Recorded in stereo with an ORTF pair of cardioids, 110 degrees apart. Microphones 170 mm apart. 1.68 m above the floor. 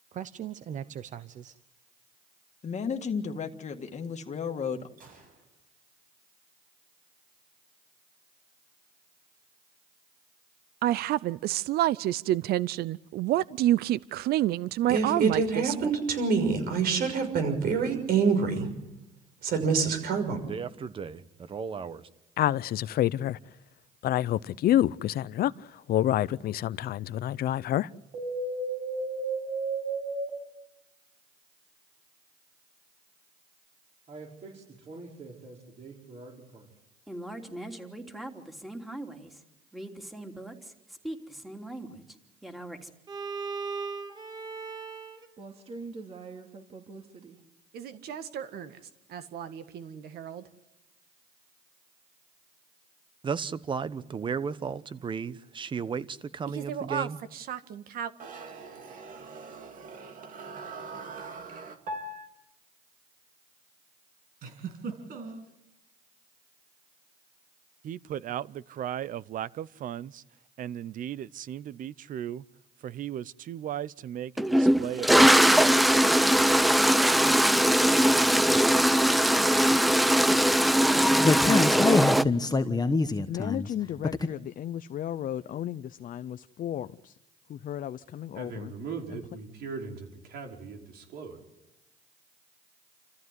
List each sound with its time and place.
0.1 s a man speaking: 45° right, 0.9 m
2.6 s a woman speaking: 45° left, 1.9 m
5.0 s a gunshot: 55° right, 9 m
10.8 s a woman speaking: 65° right, 0.5 m
14.9 s a woman speaking: 60° right, 6 m
20.5 s a man speaking: 30° right, 1.3 m
22.4 s a woman speaking: 65° left, 0.6 m
28.1 s an alarm: 45° right, 6.5 m
34.1 s a man speaking: 40° right, 5.5 m
37.1 s a woman speaking: straight ahead, 3 m
43.1 s a violin: 25° right, 3 m
45.4 s a woman speaking: 35° right, 3 m
47.7 s a woman speaking: 70° right, 1.7 m
53.2 s a man speaking: 30° right, 1.0 m
56.5 s a woman speaking: 60° right, 1.5 m
58.2 s a zipper: 50° right, 2.5 m
61.9 s a piano: 55° right, 3.5 m
64.4 s a giggle: 60° right, 5 m
67.8 s a man speaking: 50° right, 0.7 m
74.4 s a toilet flushing: straight ahead, 0.7 m
81.2 s a man speaking: 25° left, 1.1 m
83.3 s a woman speaking: 55° left, 0.6 m
88.3 s a man speaking: 70° right, 5.5 m